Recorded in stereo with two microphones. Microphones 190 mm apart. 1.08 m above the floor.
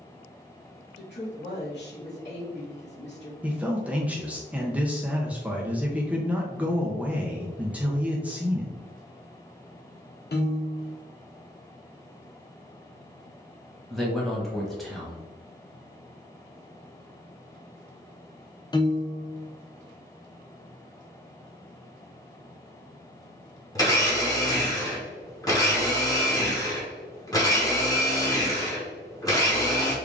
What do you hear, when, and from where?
1.0 s a woman speaking: 65° left (ahead or behind), 1.4 m
3.4 s a man speaking: 5° right (ahead or behind), 0.5 m
10.3 s a piano: 60° left (ahead or behind), 0.7 m
13.9 s a man speaking: centre (ahead or behind), 1.2 m
18.7 s a piano: 20° left (ahead or behind), 0.5 m
23.8 s a blender: 20° left (ahead or behind), 1.0 m